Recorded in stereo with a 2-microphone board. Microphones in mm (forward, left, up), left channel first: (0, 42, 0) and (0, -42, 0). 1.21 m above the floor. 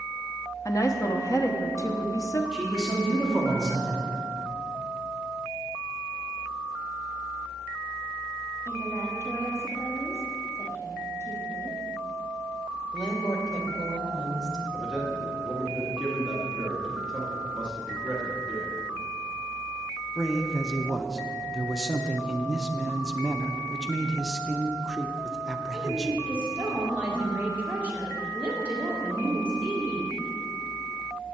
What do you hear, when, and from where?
0.7 s a woman speaking: 40° left (ahead or behind), 0.8 m
2.5 s a man speaking: centre (ahead or behind), 2.5 m
8.7 s a woman speaking: 35° left (ahead or behind), 2.5 m
12.9 s a woman speaking: 60° left (ahead or behind), 1.7 m
14.7 s a man speaking: 10° right (ahead or behind), 2.5 m
20.1 s a man speaking: 5° right (ahead or behind), 0.7 m
25.7 s a woman speaking: 15° right (ahead or behind), 1.6 m